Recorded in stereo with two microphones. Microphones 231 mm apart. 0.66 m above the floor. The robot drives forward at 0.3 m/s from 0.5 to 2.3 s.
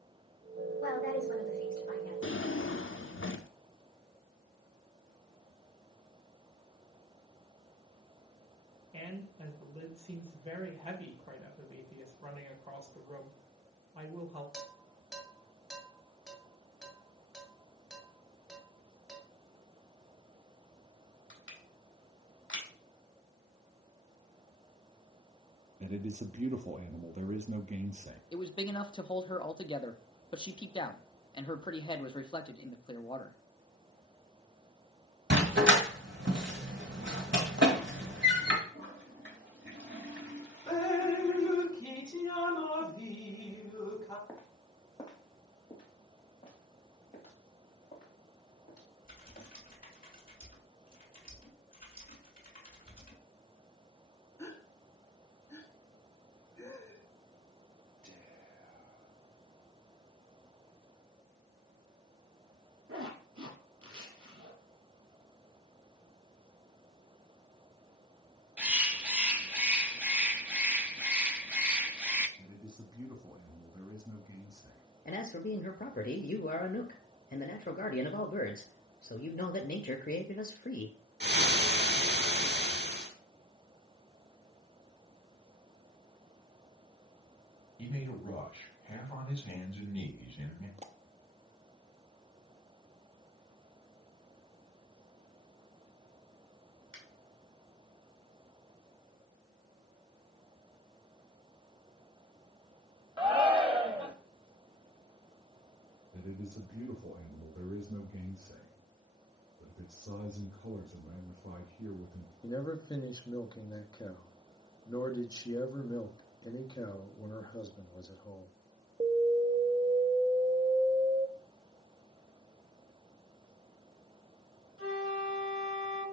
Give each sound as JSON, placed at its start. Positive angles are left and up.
{"t": 0.8, "sound": "a woman speaking", "side_deg": 45, "distance_m": 3.0}
{"t": 2.2, "sound": "a drawer", "side_deg": 65, "distance_m": 0.6}
{"t": 8.9, "sound": "a woman speaking", "side_deg": -30, "distance_m": 2.0}
{"t": 14.5, "sound": "dishes clattering", "side_deg": 5, "distance_m": 2.5}
{"t": 21.3, "sound": "crushing", "side_deg": 60, "distance_m": 3.5}
{"t": 25.8, "sound": "a man speaking", "side_deg": -30, "distance_m": 0.6}
{"t": 28.3, "sound": "a man speaking", "side_deg": 20, "distance_m": 0.7}
{"t": 35.3, "sound": "a dog barking", "side_deg": -55, "distance_m": 1.4}
{"t": 38.7, "sound": "a toilet flushing", "side_deg": -55, "distance_m": 3.0}
{"t": 40.7, "sound": "dripping", "side_deg": 20, "distance_m": 1.9}
{"t": 44.3, "sound": "footsteps", "side_deg": 10, "distance_m": 1.5}
{"t": 49.0, "sound": "typing on a keyboard", "side_deg": 35, "distance_m": 4.0}
{"t": 54.4, "sound": "a gasp", "side_deg": 10, "distance_m": 1.3}
{"t": 58.0, "sound": "whispering", "side_deg": -40, "distance_m": 1.7}
{"t": 62.9, "sound": "a zipper", "side_deg": -80, "distance_m": 2.5}
{"t": 68.6, "sound": "a bird", "side_deg": -5, "distance_m": 0.6}
{"t": 72.4, "sound": "a man speaking", "side_deg": -20, "distance_m": 1.3}
{"t": 75.0, "sound": "a man speaking", "side_deg": 45, "distance_m": 0.9}
{"t": 81.2, "sound": "frying", "side_deg": -50, "distance_m": 1.4}
{"t": 87.8, "sound": "a man speaking", "side_deg": 25, "distance_m": 3.5}
{"t": 90.8, "sound": "a pop", "side_deg": -30, "distance_m": 0.6}
{"t": 96.9, "sound": "a finger snap", "side_deg": 55, "distance_m": 2.5}
{"t": 103.2, "sound": "a shout", "side_deg": -20, "distance_m": 0.9}
{"t": 106.1, "sound": "a man speaking", "side_deg": -65, "distance_m": 1.8}
{"t": 112.4, "sound": "a man speaking", "side_deg": 20, "distance_m": 0.7}
{"t": 119.0, "sound": "an alarm", "side_deg": -30, "distance_m": 0.6}
{"t": 124.8, "sound": "a flute", "side_deg": -75, "distance_m": 3.0}